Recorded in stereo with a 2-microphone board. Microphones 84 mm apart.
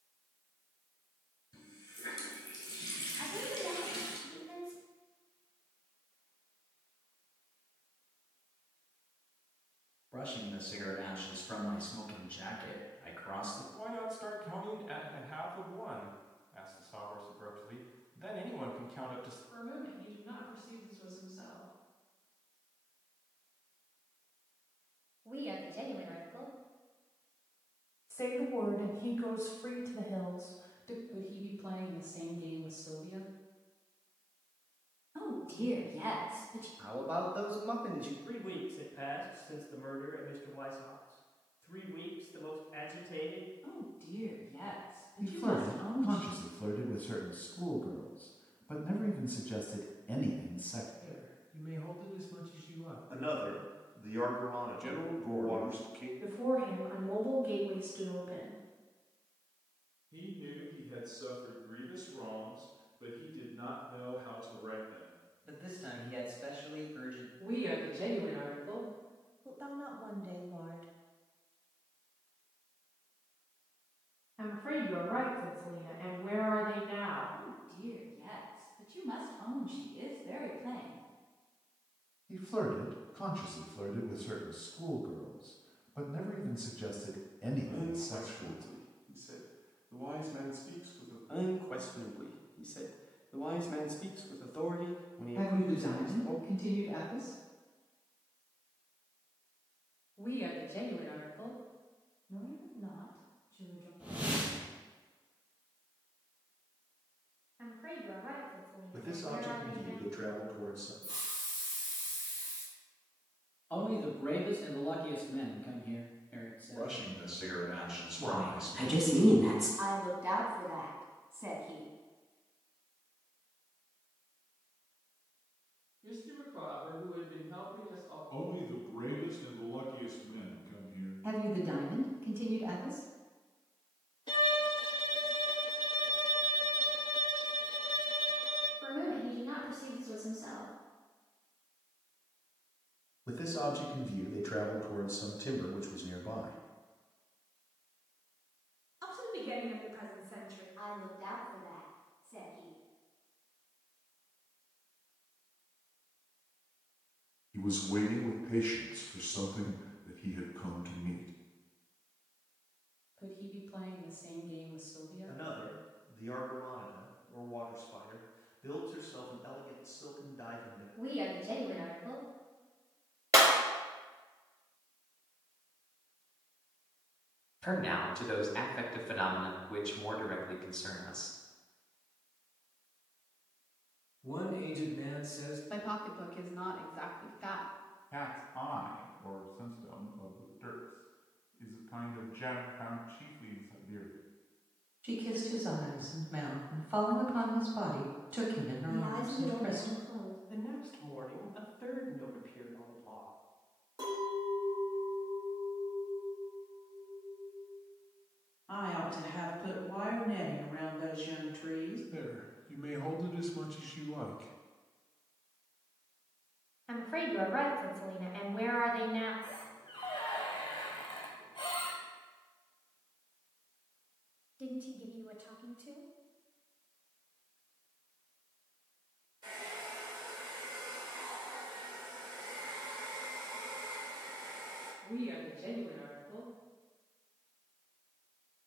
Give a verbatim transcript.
Brushing the cigarette ashes from my smoking jacket, I crossed the... Why not start counting at a half of one? Asked the sawhorse abruptly. Then anyone can count up to... For a moment, he did not perceive this was himself. We are the genuine article. Say the word and he goes free to the hills. Would he be playing the same game with Sylvia? Oh dear, yes. But how about those muffins? Three weeks had passed since the murder at Mister Weishoff's. Three weeks, the most agitated. Oh dear, yes. He flirted, consciously flirted with certain schoolgirls, but never even suggested anything secular. You may hold it as much as you like. Another, the York Vermont, General Gorewater's king. Before him, a mobile gateway stood open. He knew he had suffered grievous wrongs, but he did not know how to right them. But this time he had specially urgent... We are the genuine article. Wilt thou not one day, Lord? I'm afraid you are right, said Selina. And where are they now? Oh dear, yes. But you must own she is very plain. He flirted, consciously flirted with certain schoolgirls, but never even suggested anything sexual. He said, the wise man speaks with... Unquestionably, he said, the wise man speaks with authority when he... Have we designed it? Continued Athos. We are the genuine article. No, you're not, children. I'm afraid you're right, Cecilia. With this object in view, they traveled towards sun. Only the bravest and the luckiest men come here, Eric said. Brushing the cigarette ashes from us. I just mean that's... I looked out for that, said he. Mister McClover, who had been helping us all... Only the bravest and the luckiest men come here. Have you the diamond? Continued Athos. For a moment, he did not perceive this was himself. With this object in view, they traveled towards some timber which was nearby. Up to the beginning of the present century. I looked out for that, said he. He was waiting with patience for something that he had come to meet. Could he be playing the same game with Sylvia? Another, the Arbormonida, or water spider, builds herself an elegant silken diving bed. We are the genuine article. Turn now to those affective phenomena which more directly concern us. One aged man says, my pocketbook is not exactly fat. Cat's eye, or sunstone of the Turks, is a kind of gem found chiefly in Siberia. She kissed his eyes and mouth, and falling upon his body, took him in her arms and pressed him. The next morning, a third note appeared on the block. I ought to have put wire netting around those young trees. There, you may hold it as much as you like. I'm afraid you are right, said Selina. And where are they now? Didn't he give you a talking to? We are the genuine article.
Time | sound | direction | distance
1.5 | a running tap | 50° left (ahead or behind) | 2.0 m
3.2 | a woman speaking | 15° right (ahead or behind) | 1.4 m
10.1 | a man speaking | 15° left (ahead or behind) | 1.5 m
13.7 | a man speaking | 5° right (ahead or behind) | 1.5 m
19.5 | a woman speaking | 15° left (ahead or behind) | 1.6 m
25.2 | a woman speaking | 30° right (ahead or behind) | 1.2 m
28.1 | a woman speaking | 30° left (ahead or behind) | 1.1 m
31.1 | a woman speaking | 30° right (ahead or behind) | 1.4 m
35.1 | a woman speaking | 30° right (ahead or behind) | 1.7 m
36.8 | a man speaking | 20° right (ahead or behind) | 0.9 m
38.2 | a man speaking | 25° left (ahead or behind) | 1.6 m
43.6 | a woman speaking | 25° left (ahead or behind) | 0.9 m
45.2 | a man speaking | 20° left (ahead or behind) | 1.2 m
51.0 | a man speaking | 10° right (ahead or behind) | 1.4 m
53.1 | a man speaking | 25° right (ahead or behind) | 1.3 m
54.8 | a man speaking | centre (ahead or behind) | 1.0 m
56.2 | a woman speaking | 25° right (ahead or behind) | 1.6 m
60.1 | a man speaking | 55° right (ahead or behind) | 1.8 m
65.5 | a man speaking | 15° right (ahead or behind) | 1.1 m
67.4 | a woman speaking | 40° right (ahead or behind) | 1.8 m
69.5 | a woman speaking | 25° right (ahead or behind) | 0.9 m
74.4 | a woman speaking | centre (ahead or behind) | 1.6 m
77.3 | a woman speaking | 20° right (ahead or behind) | 1.6 m
82.3 | a man speaking | 5° right (ahead or behind) | 1.4 m
87.7 | a man speaking | 30° right (ahead or behind) | 1.5 m
91.3 | a man speaking | 15° left (ahead or behind) | 0.9 m
95.3 | a woman speaking | 30° left (ahead or behind) | 1.1 m
100.2 | a woman speaking | 30° left (ahead or behind) | 1.1 m
102.3 | a woman speaking | 35° left (ahead or behind) | 1.2 m
104.0 | a whoosh | 15° right (ahead or behind) | 1.3 m
107.6 | a woman speaking | 25° right (ahead or behind) | 1.5 m
108.9 | a man speaking | 35° right (ahead or behind) | 1.6 m
111.0 | a hiss | 55° right (ahead or behind) | 2.5 m
113.7 | a man speaking | 20° left (ahead or behind) | 1.0 m
116.8 | a man speaking | 5° right (ahead or behind) | 1.7 m
118.2 | a woman speaking | 5° right (ahead or behind) | 1.3 m
119.8 | a woman speaking | 30° right (ahead or behind) | 1.9 m
126.0 | a woman speaking | 50° right (ahead or behind) | 2.5 m
128.3 | a man speaking | 45° left (ahead or behind) | 2 m
131.2 | a woman speaking | 25° right (ahead or behind) | 1.2 m
134.3 | a violin | 80° left | 0.5 m
138.8 | a woman speaking | 50° right (ahead or behind) | 2 m
143.3 | a man speaking | 35° left (ahead or behind) | 1.2 m
149.0 | a woman speaking | 45° right (ahead or behind) | 2 m
150.8 | a woman speaking | 10° left (ahead or behind) | 3 m
157.5 | a man speaking | 25° left (ahead or behind) | 1.0 m
163.2 | a woman speaking | 25° left (ahead or behind) | 1.3 m
165.3 | a man speaking | 35° left (ahead or behind) | 1.2 m
171.0 | a woman speaking | 30° right (ahead or behind) | 2.5 m
173.3 | breaking glass | 40° right (ahead or behind) | 1.4 m
177.6 | a man speaking | 10° left (ahead or behind) | 1.2 m
184.2 | a man speaking | 35° left (ahead or behind) | 1.3 m
185.7 | a woman speaking | 10° left (ahead or behind) | 0.9 m
188.1 | a man speaking | 30° left (ahead or behind) | 1.2 m
195.0 | a woman speaking | 20° right (ahead or behind) | 1.4 m
198.9 | a woman speaking | 50° right (ahead or behind) | 1.8 m
200.5 | a woman speaking | 15° left (ahead or behind) | 1.6 m
204.0 | a clink | 55° right (ahead or behind) | 1.6 m
208.7 | a woman speaking | 15° left (ahead or behind) | 2 m
212.1 | a man speaking | centre (ahead or behind) | 0.9 m
216.9 | a woman speaking | 10° left (ahead or behind) | 1.2 m
219.4 | a squeak | 60° left (ahead or behind) | 1.4 m
224.6 | a woman speaking | 20° right (ahead or behind) | 1.0 m
229.4 | a hair dryer | 70° right (ahead or behind) | 2.5 m
235.0 | a woman speaking | 30° right (ahead or behind) | 1.7 m